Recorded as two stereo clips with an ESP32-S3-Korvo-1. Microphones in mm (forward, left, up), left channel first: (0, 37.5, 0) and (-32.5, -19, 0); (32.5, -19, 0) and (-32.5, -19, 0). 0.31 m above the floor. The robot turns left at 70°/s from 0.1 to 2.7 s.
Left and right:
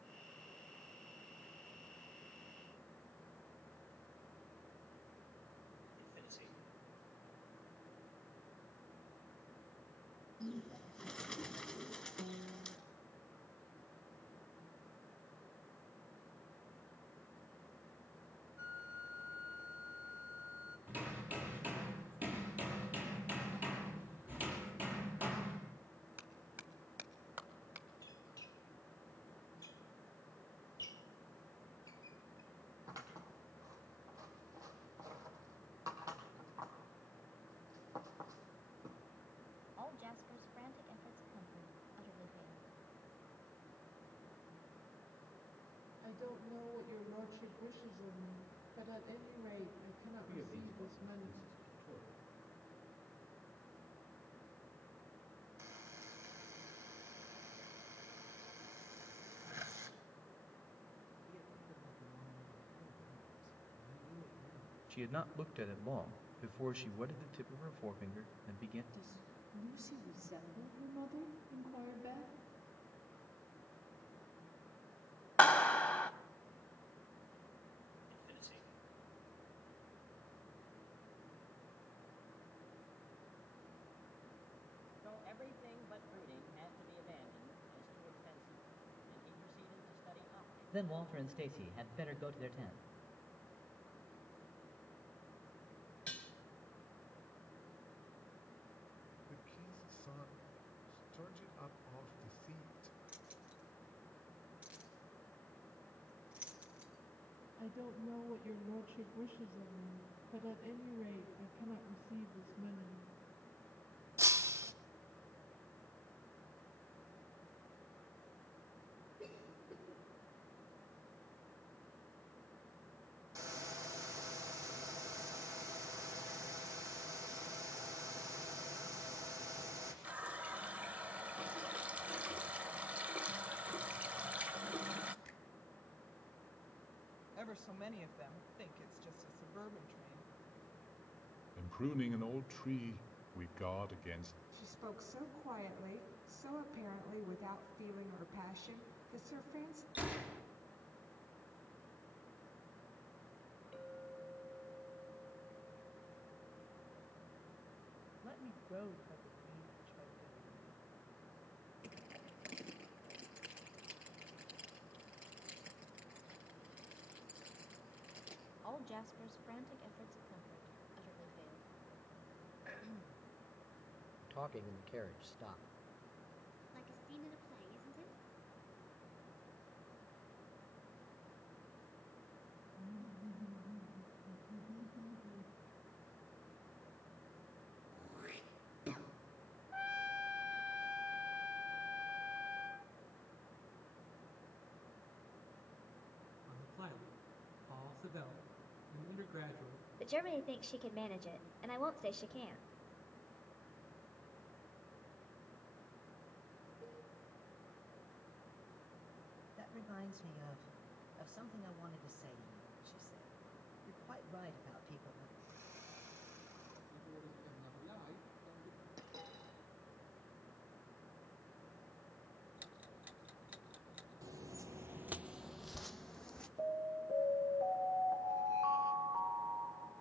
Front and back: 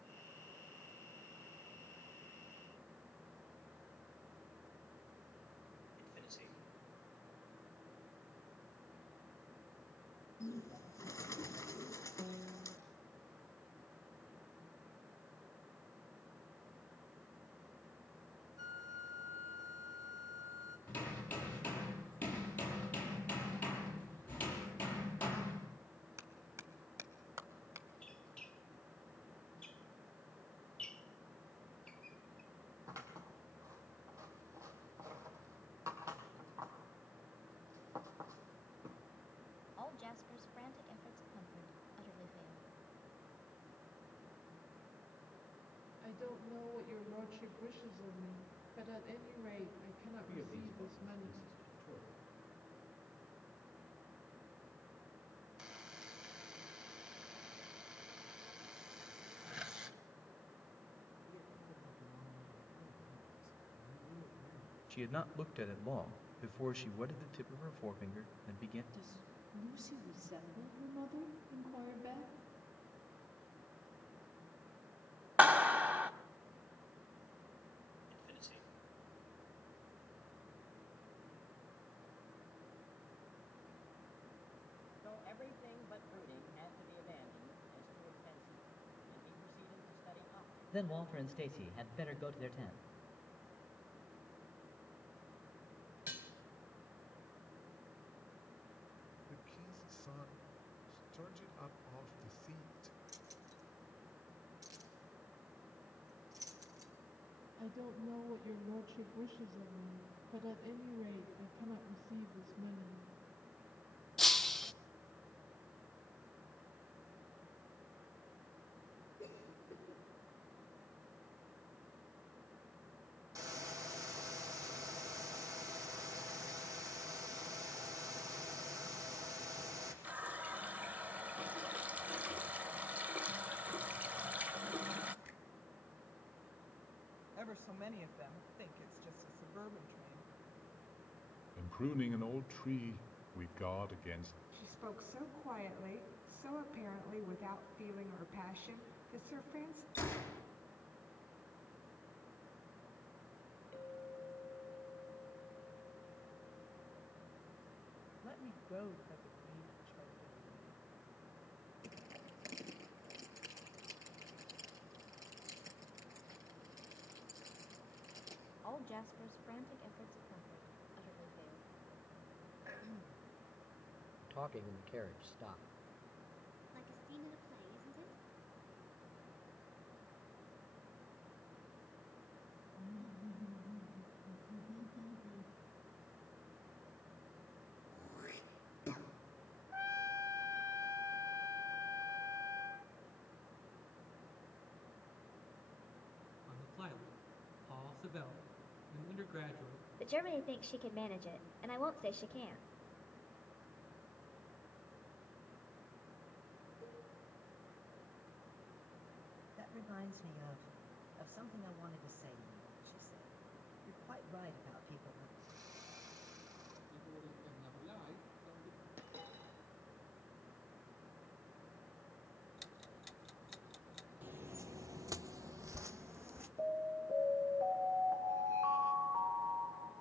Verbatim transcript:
All Jasper's frantic efforts at comfort utterly failed. I don't know what your lordship wishes of me, but at any rate, I cannot receive this money. She had not looked at it long before she wetted the tip of her forefinger and began. Does Lucy resemble her mother? Inquired Beth. Infinity. So everything but brooding had to be abandoned as too expensive, and he proceeded to study optics. Then Walter and Stacy had better go to their tent. The king's son started up off the seat. I don't know what your lordship wishes of me, but at any rate, I cannot receive this money. Ever so many of them think it's just a suburban train. And pruning an old tree we guard against. She spoke so quietly, so apparently without feeling or passion, that Sir Francis... Let me go, said the queen, and tried to get away. All Jasper's frantic efforts at comfort utterly failed. Talking in the carriage stopped. Like a scene in a play, isn't it? On the flyleaf, Paul Savell, an undergraduate. But Germany thinks she can manage it, and I won't say she can't. That reminds me of, of something I wanted to say to you, she said. You're quite right about people not... People is another lie.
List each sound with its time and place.
6.0 s a man speaking: 75° right, 6 m
10.4 s a bird: 20° right, 3 m
12.2 s a piano: 100° right, 0.6 m
18.6 s a flute: 175° left, 3 m
20.9 s hammering: 60° right, 6.5 m
26.2 s a clap: 170° right, 1.4 m
28.0 s a squeak: 75° left, 0.9 m
32.9 s scissors: 145° right, 4 m
39.8 s a woman speaking: 75° right, 1.2 m
46.0 s a woman speaking: 105° right, 5.5 m
50.3 s a man speaking: 70° right, 6.5 m
55.6 s a buzzer: 105° right, 1.6 m
61.3 s a man speaking: 45° right, 4 m
64.9 s a man speaking: 70° right, 1.0 m
68.9 s a woman speaking: 150° right, 8 m
75.4 s a clap: 120° left, 1.5 m
78.1 s a man speaking: 70° right, 4 m
85.0 s a man speaking: 55° right, 1.6 m
90.7 s a man speaking: 65° right, 1.3 m
96.1 s dishes clattering: 130° left, 3 m
99.3 s a man speaking: 70° left, 1.4 m
103.1 s keys jangling: 175° left, 3.5 m
107.6 s a woman speaking: 175° right, 5 m
114.2 s breaking glass: 85° right, 0.6 m
119.2 s a cough: 50° right, 6.5 m
123.3 s a hiss: 150° right, 5.5 m
130.0 s a running tap: 155° right, 0.8 m
135.2 s a finger snap: 135° left, 2 m
137.4 s a woman speaking: 175° left, 1.4 m
141.6 s a man speaking: 5° right, 0.9 m
144.5 s a woman speaking: 120° right, 3 m
149.9 s a gunshot: 55° right, 4 m
153.7 s a clink: 45° right, 6 m
158.2 s a woman speaking: 65° right, 1.0 m
161.8 s crushing: 175° left, 3 m
168.6 s a woman speaking: 30° right, 1.2 m
172.7 s throat clearing: 170° left, 1.9 m
174.2 s a man speaking: 155° left, 0.9 m
176.7 s a woman speaking: 150° left, 3.5 m
182.8 s laughter: 90° right, 5.5 m
187.9 s throat clearing: 55° right, 3.5 m
189.7 s a trumpet: 170° left, 0.9 m
196.5 s a man speaking: 100° right, 3.5 m
200.0 s a woman speaking: straight ahead, 1.1 m
206.8 s a cowbell: 50° right, 9.5 m
209.6 s a man speaking: 170° right, 1.3 m
215.4 s sawing: 165° right, 4.5 m
216.9 s a man speaking: 110° right, 8 m
219.0 s a dropped coin: 120° right, 5.5 m
222.6 s ticking: 85° right, 1.1 m
224.2 s footsteps: 125° right, 0.6 m; by 226.5 s 135° left, 1.2 m
226.6 s an alarm: 140° right, 5 m